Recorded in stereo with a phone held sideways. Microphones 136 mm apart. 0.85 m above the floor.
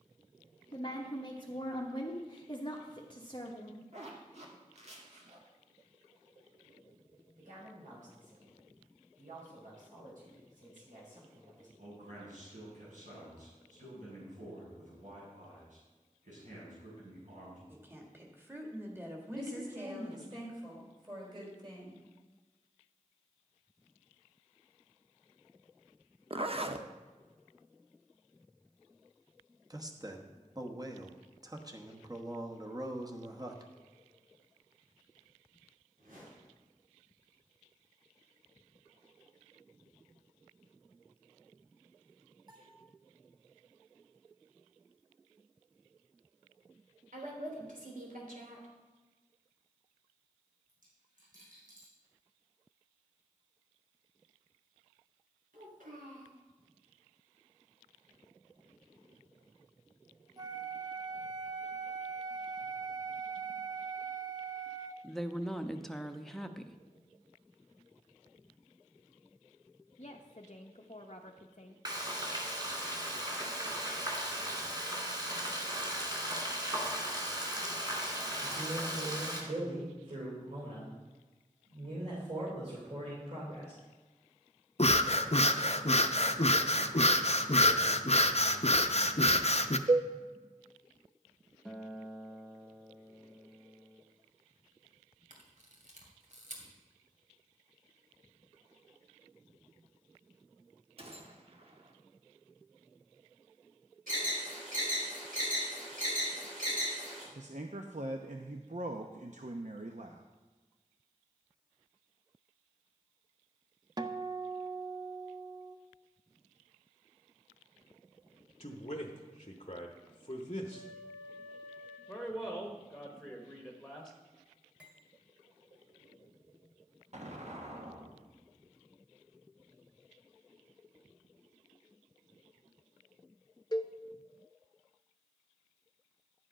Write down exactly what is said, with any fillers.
The man who makes war on women is not fit to serve women. The Gamin loves us. He also loves solitude, since he has something of his own. Ogran still kept silence, still bending forward with wide eyes, his hands gripping the arms. You can't pick fruit in the dead of winter. Missus Dale is thankful for a good thing. Just then, a wail, touching and prolonged, arose in the hut. I went with him to see the adventure out. They were not entirely happy. Yes, said Jane before Robert could say. Billy, through Mona, knew that Ford was reporting progress. His anchor fled, and he broke into a merry laugh. To wait, she cried, for this. Very well, Godfrey agreed at last.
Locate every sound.
0.7 s a woman speaking: 35° left (ahead or behind), 1.1 m
3.9 s a zipper: 50° right (ahead or behind), 2.0 m
7.4 s a woman speaking: 70° right (ahead or behind), 5.5 m
11.8 s a man speaking: 65° right (ahead or behind), 5.5 m
17.7 s a woman speaking: 15° right (ahead or behind), 2 m
19.3 s a woman speaking: 30° right (ahead or behind), 5 m
26.3 s a zipper: 45° right (ahead or behind), 0.7 m
29.7 s a man speaking: 25° right (ahead or behind), 1.2 m
36.0 s a whoosh: 85° right, 4 m
42.5 s a bell: 35° right (ahead or behind), 4 m
47.1 s a woman speaking: 75° right (ahead or behind), 3 m
50.7 s a dropped coin: 70° right (ahead or behind), 6 m
55.5 s a child speaking: 75° right (ahead or behind), 6 m
60.4 s a flute: 30° right (ahead or behind), 0.6 m
65.0 s a woman speaking: 5° left (ahead or behind), 0.7 m
70.0 s a woman speaking: 55° left (ahead or behind), 0.7 m
71.8 s frying: 30° right (ahead or behind), 2.5 m
78.4 s a man speaking: 55° right (ahead or behind), 3.5 m
84.8 s breathing: 50° left (ahead or behind), 0.6 m
89.9 s a cowbell: 55° right (ahead or behind), 0.8 m
91.7 s a guitar: 5° left (ahead or behind), 0.8 m
95.3 s a camera shutter: 65° right (ahead or behind), 2.5 m
101.0 s a gunshot: 45° right (ahead or behind), 1.1 m
104.1 s an alarm: 80° right, 5.5 m
107.3 s a man speaking: 60° right (ahead or behind), 0.6 m
114.0 s a guitar: 30° right (ahead or behind), 0.6 m
118.6 s a man speaking: 45° left (ahead or behind), 0.9 m
120.7 s a flute: 65° right (ahead or behind), 3 m
122.1 s a man speaking: 5° left (ahead or behind), 1.3 m
124.8 s cutlery clinking: 10° right (ahead or behind), 1.8 m
127.1 s an explosion: 55° right (ahead or behind), 1.4 m
133.7 s a cowbell: 30° left (ahead or behind), 0.6 m